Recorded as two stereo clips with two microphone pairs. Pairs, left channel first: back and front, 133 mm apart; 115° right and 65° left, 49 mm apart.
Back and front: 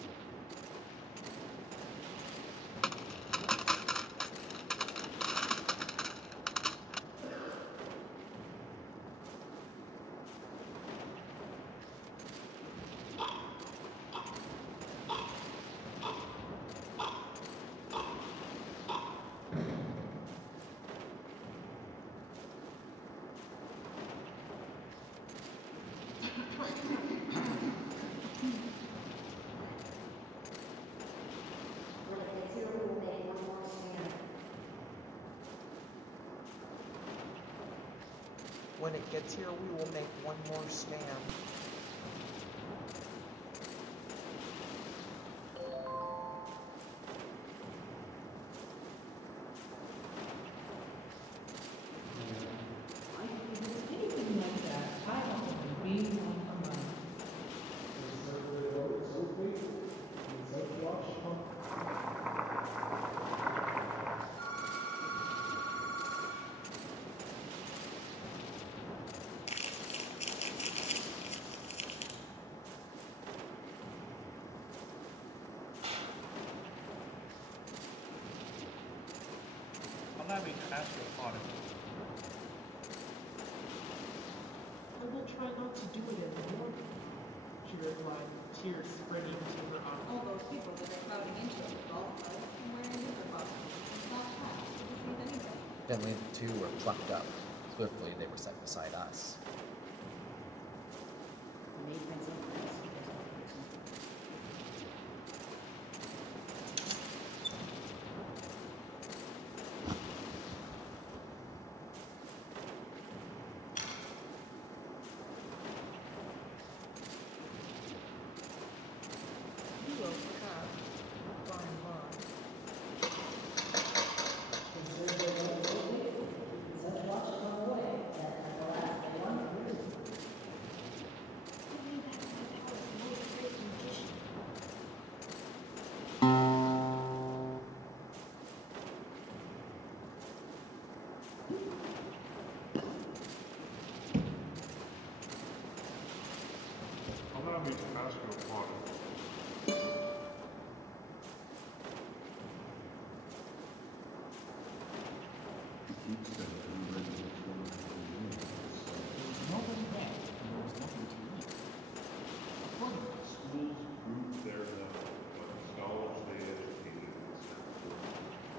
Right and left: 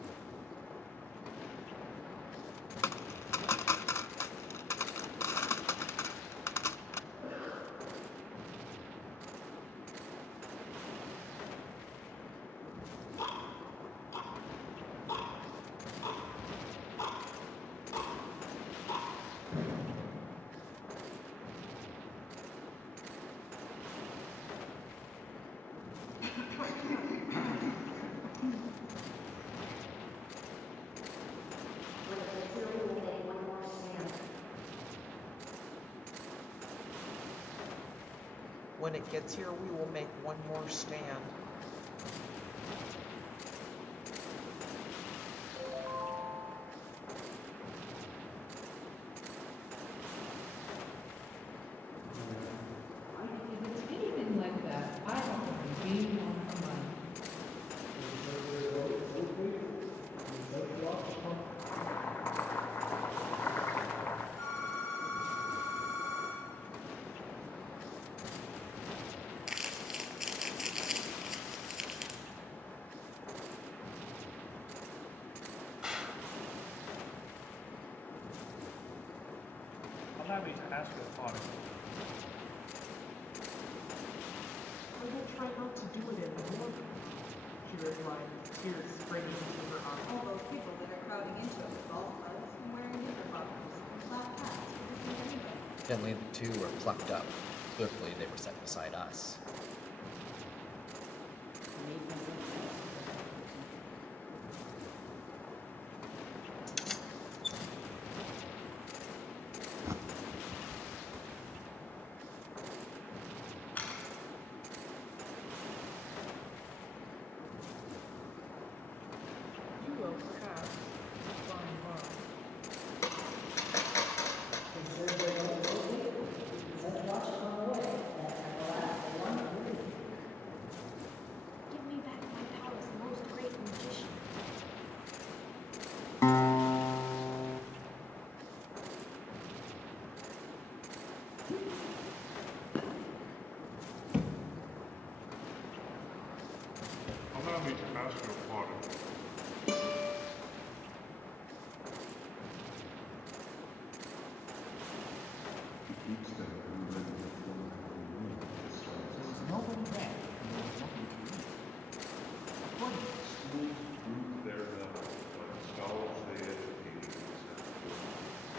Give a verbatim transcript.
When it gets here, we will make one more stand. Anything like that, I offer game on a month. Allow me to ask you a thought. I will try not to do it anymore, she replied, tears springing to her eyes. All those people that are crowding into it with golf carts and wearing knickerbockers and flat hats to deceive anybody. Gently the two were plucked up. Swiftly they were set beside us. You may find someone else who doesn't look personal. You will, perhaps, by and by. Consider their own so faithfully, keeping such watch upon the way, that at the last they wander wearily. Bring me back to my palace the most great magician. Allow me to ask you a pardon. He keeps them ever ready to fly or roam the skies. There was nobody there, and there was nothing to eat. Accordingly, schools proved their mettle, but scholars they educated in this half world.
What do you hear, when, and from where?
2.8 s a dropped coin: 95° right, 0.5 m
7.1 s a cough: 95° left, 6 m
12.8 s ticking: 100° right, 4 m
19.5 s an explosion: 90° left, 3 m
26.1 s throat clearing: 125° right, 3 m
32.1 s a woman speaking: straight behind, 5.5 m
38.8 s a woman speaking: 130° left, 1.0 m
45.6 s a ringtone: 70° left, 2 m
52.1 s a man speaking: 105° right, 4.5 m
53.5 s a woman speaking: 140° left, 8.5 m
58.0 s a man speaking: 135° right, 8.5 m
61.5 s boiling: 90° right, 2.0 m
64.4 s a phone ringing: 130° right, 9.5 m
69.5 s crumpling: 140° left, 2 m
75.8 s a gunshot: 10° right, 1.3 m
80.2 s a man speaking: 100° right, 1.6 m
85.0 s a woman speaking: 145° right, 3 m
90.1 s a woman speaking: 135° right, 4.5 m
95.9 s a man speaking: 45° right, 1.2 m
101.8 s a woman speaking: 110° left, 6.5 m
106.7 s keys jangling: 35° right, 1.0 m
109.8 s a bird: 55° left, 0.9 m
113.8 s a camera shutter: 175° right, 4 m
119.8 s a woman speaking: 120° left, 1.3 m
123.0 s a dropped coin: 120° right, 2.5 m
124.7 s a man speaking: 170° left, 8.5 m
129.5 s a man speaking: 155° right, 7 m
131.7 s a woman speaking: 165° left, 2.5 m
136.2 s a guitar: 130° right, 0.8 m
141.5 s a pop: 175° right, 4 m
144.1 s a thud: straight ahead, 2.5 m
147.3 s a man speaking: 125° left, 3 m
149.7 s a guitar: 135° left, 3.5 m
155.9 s a man speaking: 110° right, 4 m
159.2 s a man speaking: 150° right, 1.9 m
163.2 s a man speaking: 170° left, 6 m